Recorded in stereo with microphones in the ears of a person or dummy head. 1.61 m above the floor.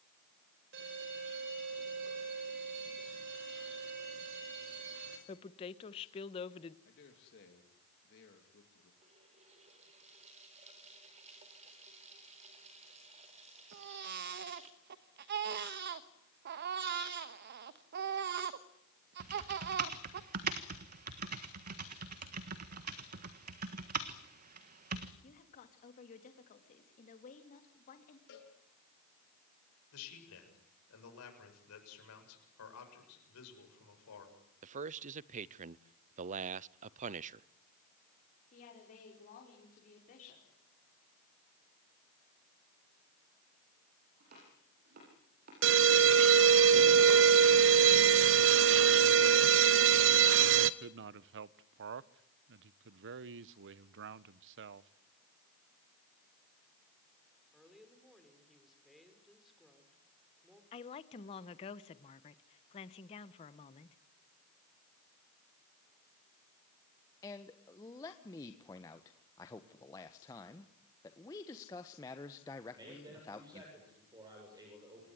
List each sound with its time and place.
0.7 s an alarm: 65° right (ahead or behind), 6 m
5.3 s a woman speaking: 25° left (ahead or behind), 1.1 m
6.8 s a man speaking: 60° left (ahead or behind), 3 m
9.0 s a running tap: 40° right (ahead or behind), 3.5 m
13.7 s a baby crying: 50° right (ahead or behind), 1.2 m
19.2 s typing on a keyboard: 55° right (ahead or behind), 1.6 m
25.2 s a woman speaking: 35° left (ahead or behind), 3.5 m
28.3 s a cowbell: 55° left (ahead or behind), 6.5 m
29.9 s a man speaking: 85° left, 7.5 m
34.6 s a man speaking: 45° right (ahead or behind), 0.7 m
38.5 s a woman speaking: 35° left (ahead or behind), 5 m
44.2 s chopping: 55° right (ahead or behind), 8 m
45.6 s an alarm: 70° right (ahead or behind), 1.0 m
50.8 s a man speaking: 70° right (ahead or behind), 0.9 m
57.5 s a woman speaking: centre (ahead or behind), 4.5 m
60.7 s a woman speaking: 25° left (ahead or behind), 1.3 m
67.2 s a man speaking: 15° left (ahead or behind), 1.3 m
72.7 s a man speaking: 25° right (ahead or behind), 7.5 m